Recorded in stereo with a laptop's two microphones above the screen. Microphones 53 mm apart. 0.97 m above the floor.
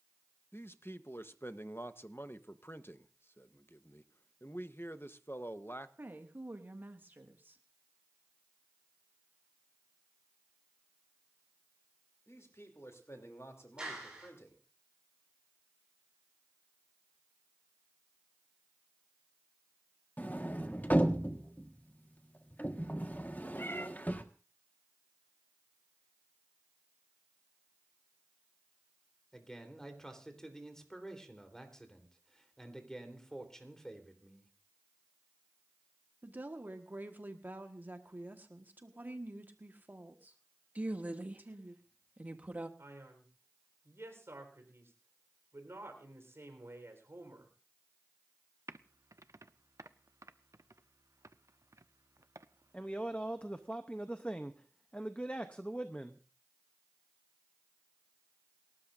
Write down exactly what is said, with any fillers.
"These people are spending lots of money for printing," said McGivney, "and we hear this fellow lack—" "Pray, who are your masters?" "These people are spending lots of money for printing." Again, I trusted to the inspiration of accident, and again fortune favored me. The Delaware gravely bowed his acquiescence to what he knew to be false. "Dear Lily," continued, and he put up Ion. "Yes, Socrates, but not in the same way as Homer." "And we owe it all to the flopping of the thing, and the good axe of the woodman."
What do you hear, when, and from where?
0.5 s a man speaking: 50° left (ahead or behind), 1.0 m
6.0 s a woman speaking: 40° right (ahead or behind), 1.6 m
12.3 s a man speaking: 60° left (ahead or behind), 3 m
13.8 s a clap: 15° right (ahead or behind), 6.5 m
20.2 s a sliding door: 35° left (ahead or behind), 1.5 m
23.6 s a cat meowing: 45° left (ahead or behind), 1.4 m
29.3 s a man speaking: 10° left (ahead or behind), 3.5 m
36.2 s a woman speaking: 35° right (ahead or behind), 1.5 m
40.8 s a woman speaking: 30° right (ahead or behind), 1.7 m
42.8 s a man speaking: 55° right (ahead or behind), 4 m
48.7 s typing on a keyboard: 75° right (ahead or behind), 0.7 m
52.7 s a man speaking: 25° left (ahead or behind), 0.7 m